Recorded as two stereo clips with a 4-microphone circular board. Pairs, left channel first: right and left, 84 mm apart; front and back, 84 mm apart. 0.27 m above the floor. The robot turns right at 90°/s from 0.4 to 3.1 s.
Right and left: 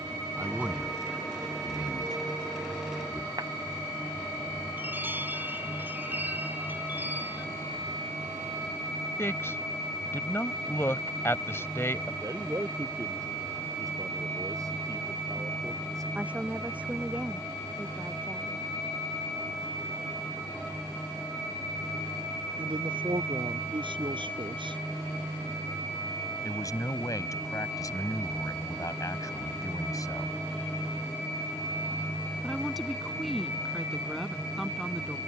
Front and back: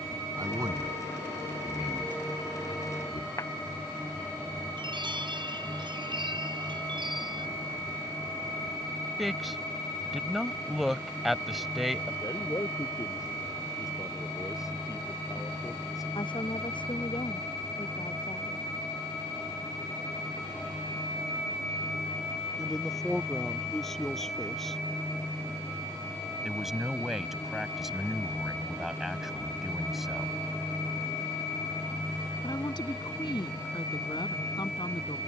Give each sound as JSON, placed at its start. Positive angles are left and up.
{"t": 0.4, "sound": "a man speaking", "azimuth_deg": 140}
{"t": 3.4, "sound": "a clap", "azimuth_deg": 50}
{"t": 4.8, "sound": "a chime", "azimuth_deg": 160}
{"t": 9.2, "sound": "a man speaking", "azimuth_deg": -95}
{"t": 12.2, "sound": "a man speaking", "azimuth_deg": 45}
{"t": 16.1, "sound": "a woman speaking", "azimuth_deg": 15}
{"t": 22.6, "sound": "a woman speaking", "azimuth_deg": 85}
{"t": 26.4, "sound": "a man speaking", "azimuth_deg": -95}
{"t": 32.4, "sound": "a woman speaking", "azimuth_deg": 0}